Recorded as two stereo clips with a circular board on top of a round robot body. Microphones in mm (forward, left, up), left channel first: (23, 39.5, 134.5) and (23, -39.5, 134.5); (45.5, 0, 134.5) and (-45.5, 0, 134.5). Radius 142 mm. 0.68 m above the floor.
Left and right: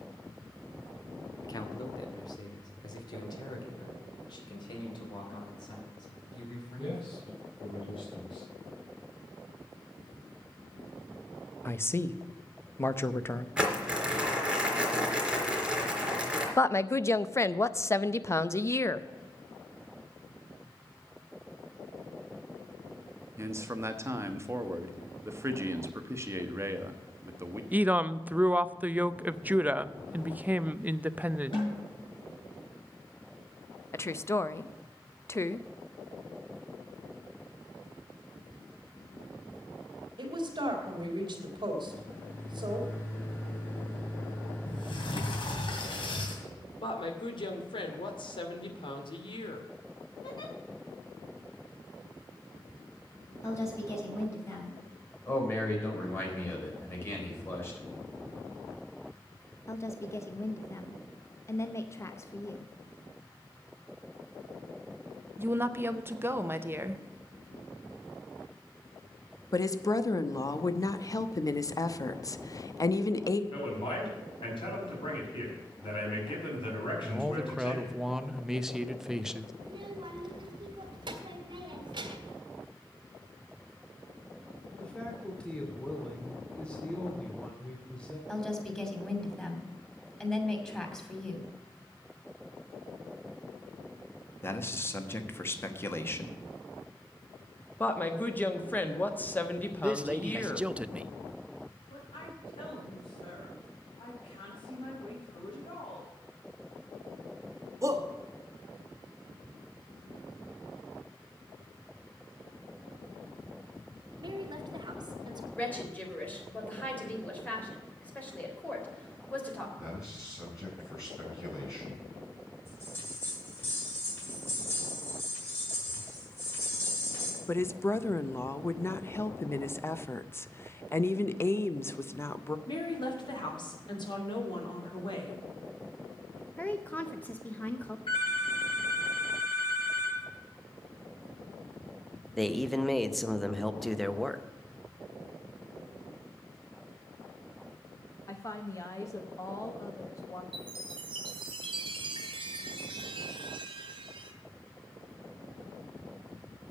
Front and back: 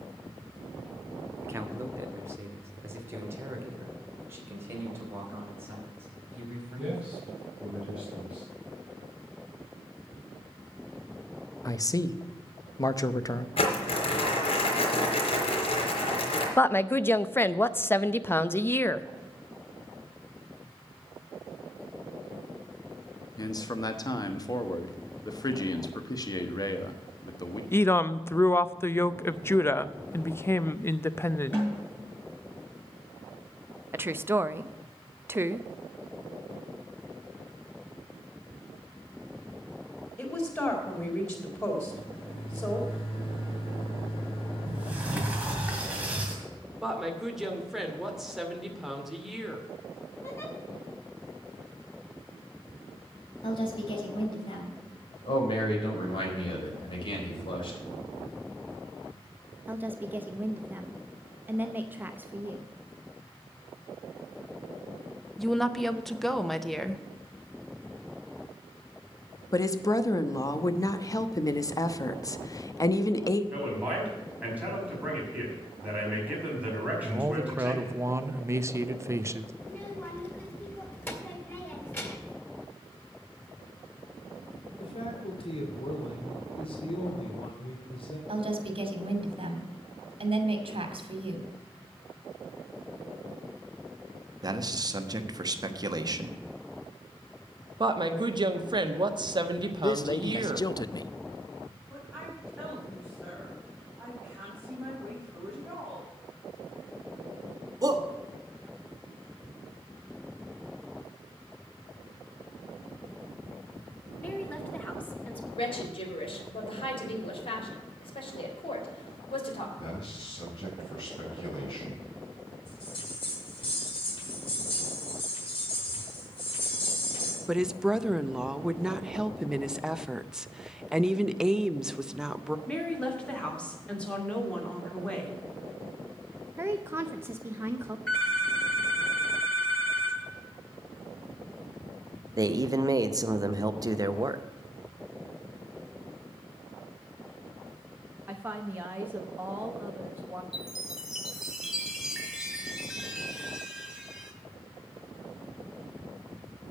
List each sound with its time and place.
1.4 s a man speaking: 125° left, 1.5 m; by 7.5 s 115° left, 5.5 m
6.8 s a man speaking: 105° left, 5 m
11.7 s a man speaking: 40° left, 0.9 m
13.6 s crumpling: 10° right, 3 m
16.6 s a woman speaking: 55° left, 0.7 m
23.4 s a man speaking: 40° right, 1.3 m
27.7 s a woman speaking: 40° right, 0.6 m
31.5 s a snare drum: 75° left, 6.5 m
33.9 s a woman speaking: 125° left, 0.7 m
40.2 s a woman speaking: 65° right, 3 m
41.9 s a microwave: 25° left, 3 m
44.7 s a sliding door: 105° left, 2.5 m
46.8 s a woman speaking: 95° left, 2 m
50.2 s a giggle: 65° left, 2.5 m
53.4 s a woman speaking: 35° left, 3.5 m
55.3 s a man speaking: 30° left, 4.5 m
59.7 s a woman speaking: 120° left, 0.9 m
65.4 s a woman speaking: 85° right, 1.1 m
69.5 s a woman speaking: 50° left, 1.0 m
73.5 s a man speaking: 105° left, 5.5 m
77.0 s a man speaking: 170° right, 1.0 m
79.6 s a child speaking: 65° right, 2.5 m
84.8 s a man speaking: 15° left, 2.5 m
88.3 s a woman speaking: 170° left, 2.5 m
94.4 s a man speaking: 145° left, 1.4 m
97.8 s a woman speaking: 155° left, 1.4 m
99.8 s a man speaking: 20° right, 0.7 m
101.9 s a woman speaking: 90° left, 4.5 m
107.8 s a shout: 135° right, 1.4 m
114.2 s a woman speaking: 70° right, 2.5 m
115.5 s a woman speaking: 20° left, 3.5 m
119.8 s a man speaking: 40° left, 4 m
122.7 s a bell: 30° left, 6.5 m
127.5 s a woman speaking: 105° left, 0.8 m
132.7 s a woman speaking: 80° left, 3 m
136.6 s a woman speaking: 140° left, 0.9 m
138.1 s a phone ringing: 85° left, 6.5 m
142.4 s a man speaking: straight behind, 1.0 m
148.3 s a woman speaking: 120° left, 1.4 m
150.5 s a chime: 90° right, 1.8 m